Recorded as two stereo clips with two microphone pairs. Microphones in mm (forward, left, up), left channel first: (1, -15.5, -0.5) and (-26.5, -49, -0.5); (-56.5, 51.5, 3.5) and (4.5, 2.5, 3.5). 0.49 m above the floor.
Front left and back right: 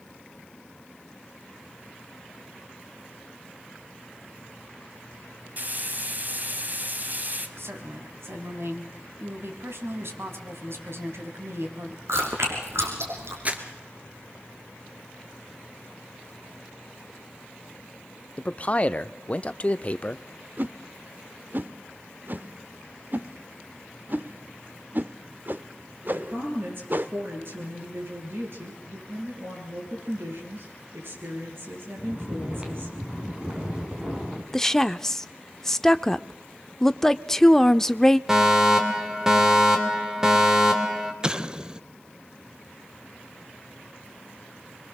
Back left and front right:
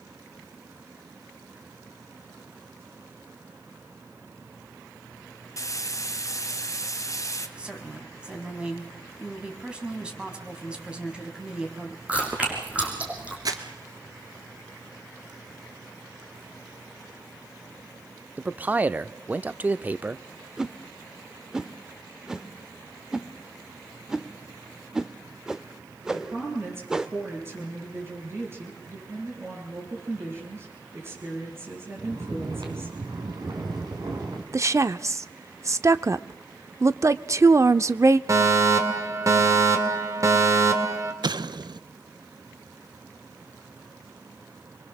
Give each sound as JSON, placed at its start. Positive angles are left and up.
{"t": 5.6, "sound": "frying", "azimuth_deg": -175, "distance_m": 1.9}
{"t": 7.6, "sound": "a woman speaking", "azimuth_deg": -115, "distance_m": 4.0}
{"t": 12.1, "sound": "chewing", "azimuth_deg": -110, "distance_m": 5.0}
{"t": 13.4, "sound": "crumpling", "azimuth_deg": -75, "distance_m": 2.5}
{"t": 18.4, "sound": "a man speaking", "azimuth_deg": 15, "distance_m": 0.7}
{"t": 20.6, "sound": "a whoosh", "azimuth_deg": -120, "distance_m": 0.9}
{"t": 26.1, "sound": "a woman speaking", "azimuth_deg": -95, "distance_m": 9.5}
{"t": 32.0, "sound": "snoring", "azimuth_deg": -60, "distance_m": 4.5}
{"t": 34.5, "sound": "a woman speaking", "azimuth_deg": -30, "distance_m": 0.8}
{"t": 38.3, "sound": "a fire alarm", "azimuth_deg": -60, "distance_m": 3.0}
{"t": 41.2, "sound": "an explosion", "azimuth_deg": -60, "distance_m": 0.6}